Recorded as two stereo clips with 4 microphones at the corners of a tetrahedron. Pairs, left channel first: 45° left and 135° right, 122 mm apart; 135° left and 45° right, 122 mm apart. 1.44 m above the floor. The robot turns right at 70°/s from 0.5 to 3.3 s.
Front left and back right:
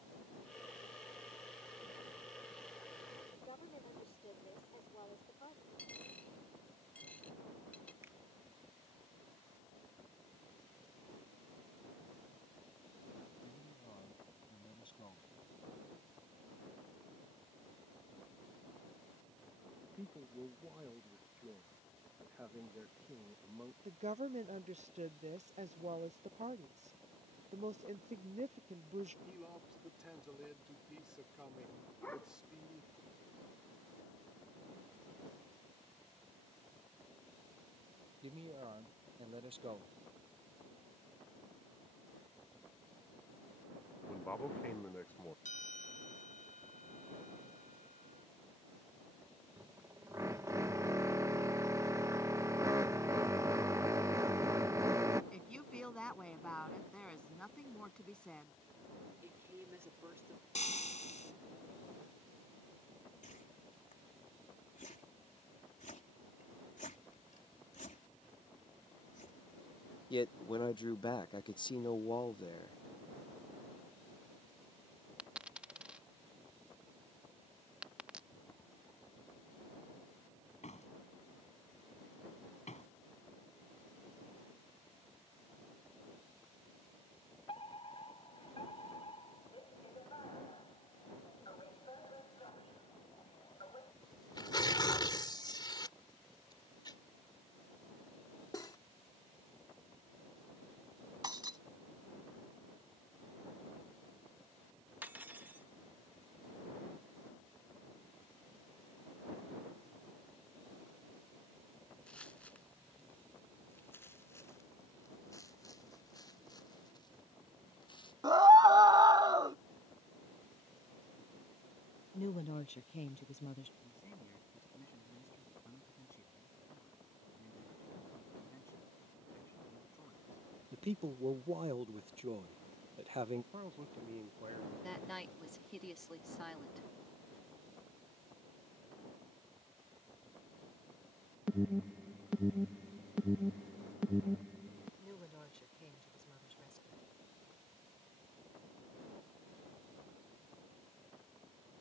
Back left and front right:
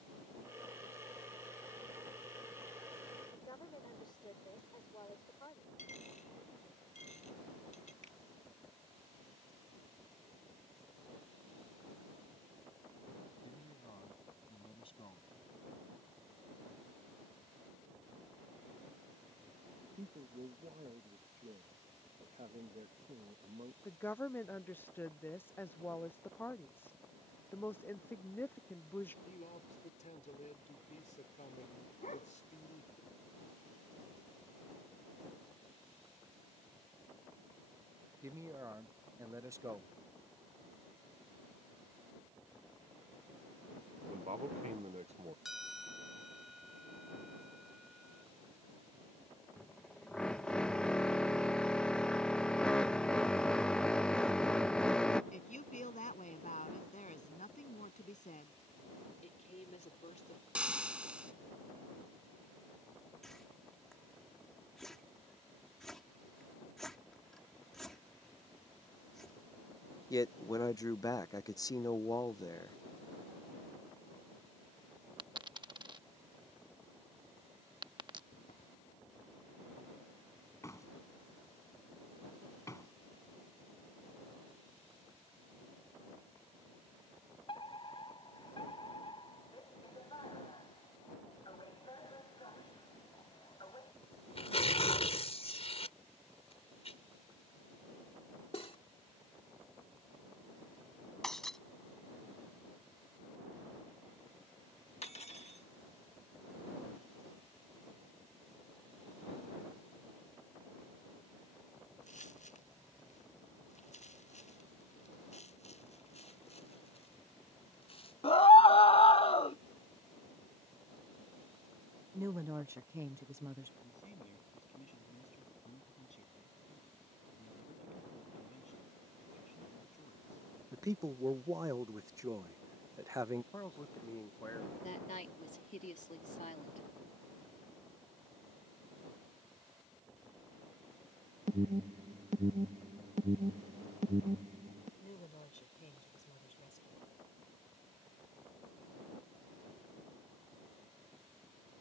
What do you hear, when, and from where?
3.3 s a woman speaking: 85° left
5.8 s a dropped coin: 125° left
8.0 s a finger snap: 65° right
13.4 s a man speaking: 90° left
19.8 s a man speaking: 55° right
23.9 s a woman speaking: 155° right
29.2 s a man speaking: 140° left
32.0 s a dog barking: 120° left
38.2 s a man speaking: 110° right
44.1 s a man speaking: 30° right
45.5 s a bell: 40° left
49.6 s a drill: 150° right
55.3 s a woman speaking: 125° left
59.2 s a woman speaking: 155° left
60.5 s frying: 35° left
63.2 s a whoosh: 50° left
70.1 s a man speaking: 80° left
75.2 s a dropped coin: 60° right
78.3 s footsteps: 105° left; by 79.5 s 125° left
80.6 s a door slam: 70° left
87.5 s a fire alarm: 90° left
94.0 s tearing paper: 100° left
98.5 s cutlery clinking: 100° left
101.2 s breaking glass: 140° right
105.0 s cutlery clinking: 150° left
111.9 s footsteps: 125° left; by 118.1 s 95° left
118.2 s a scream: 170° left
122.1 s a woman speaking: 20° left
123.8 s a man speaking: 115° left
130.7 s a man speaking: 105° right
133.5 s a man speaking: 160° right
134.8 s a woman speaking: 130° left
141.5 s an alarm: 55° right
145.0 s a woman speaking: 130° left